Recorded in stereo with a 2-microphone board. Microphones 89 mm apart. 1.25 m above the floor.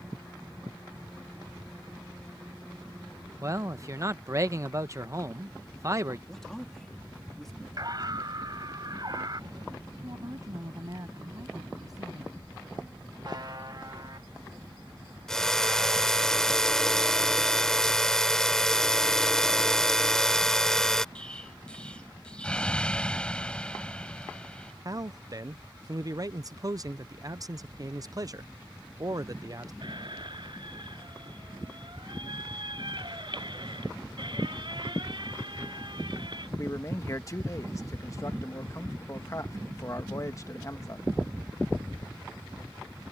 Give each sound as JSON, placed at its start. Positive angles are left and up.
{"t": 3.4, "sound": "a man speaking", "side_deg": -35}
{"t": 6.3, "sound": "a man speaking", "side_deg": 5}
{"t": 7.8, "sound": "a scream", "side_deg": -45}
{"t": 10.0, "sound": "a woman speaking", "side_deg": -45}
{"t": 13.2, "sound": "a buzzer", "side_deg": -50}
{"t": 15.3, "sound": "a drill", "side_deg": 5}
{"t": 21.1, "sound": "an explosion", "side_deg": 10}
{"t": 24.9, "sound": "a man speaking", "side_deg": -40}
{"t": 29.8, "sound": "a squeak", "side_deg": -60}
{"t": 36.6, "sound": "a man speaking", "side_deg": 35}